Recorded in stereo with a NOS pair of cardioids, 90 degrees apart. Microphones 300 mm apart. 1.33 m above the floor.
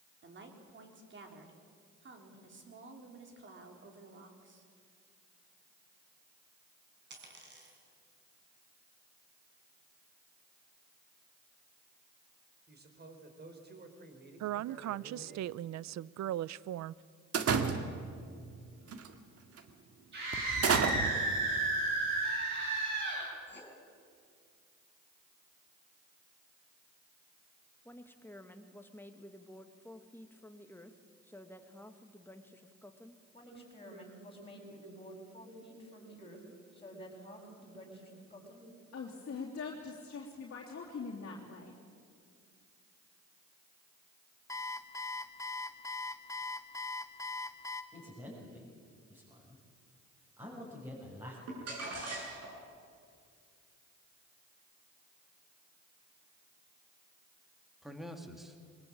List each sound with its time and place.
0.2 s a woman speaking: 40° right, 4 m
7.1 s a dropped coin: 35° right, 5 m
12.7 s a man speaking: 35° right, 4.5 m
14.4 s a woman speaking: 65° right, 0.6 m
17.3 s a door slam: 55° right, 1.8 m
20.1 s a scream: 40° right, 10 m
23.5 s writing: 35° left, 5 m
27.9 s a woman speaking: 5° left, 2 m
33.3 s a woman speaking: 20° left, 8 m
38.9 s a woman speaking: 50° left, 3 m
44.5 s an alarm clock: 10° left, 1.4 m
47.9 s a man speaking: 10° right, 7 m
51.5 s crumpling: 55° right, 8.5 m
57.8 s a man speaking: straight ahead, 2.5 m